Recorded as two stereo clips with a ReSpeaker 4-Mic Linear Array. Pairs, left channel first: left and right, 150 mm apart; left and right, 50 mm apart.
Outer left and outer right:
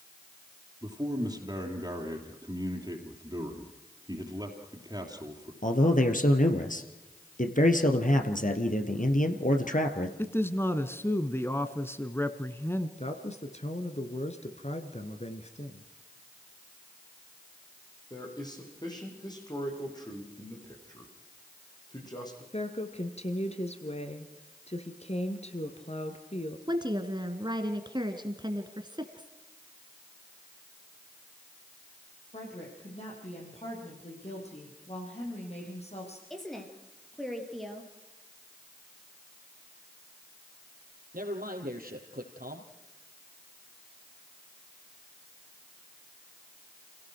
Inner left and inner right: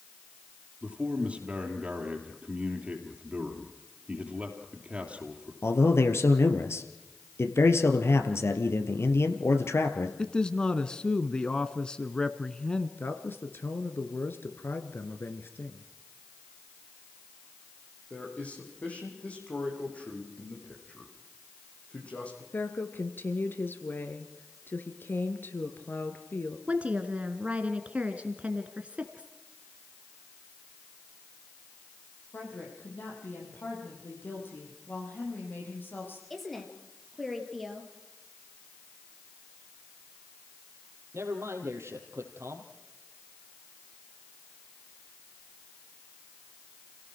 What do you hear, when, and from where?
0.8 s a man speaking: 25° right (ahead or behind), 3 m
5.6 s a man speaking: 60° left (ahead or behind), 2.5 m
10.2 s a man speaking: 15° left (ahead or behind), 1.2 m
13.0 s a man speaking: 45° left (ahead or behind), 1.9 m
18.1 s a man speaking: 25° left (ahead or behind), 6.5 m
22.5 s a woman speaking: 45° left (ahead or behind), 2 m
26.7 s a woman speaking: 30° right (ahead or behind), 1.5 m
32.3 s a woman speaking: 45° left (ahead or behind), 5.5 m
36.3 s a woman speaking: centre (ahead or behind), 3.5 m
41.1 s a man speaking: 70° right (ahead or behind), 4 m